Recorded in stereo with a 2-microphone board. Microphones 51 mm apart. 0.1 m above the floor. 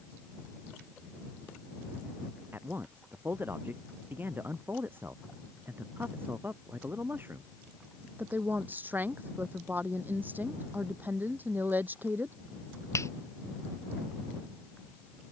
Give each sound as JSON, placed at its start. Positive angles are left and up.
{"t": 2.5, "sound": "a man speaking", "side_deg": -45}
{"t": 8.2, "sound": "a woman speaking", "side_deg": -40}
{"t": 12.9, "sound": "a finger snap", "side_deg": 80}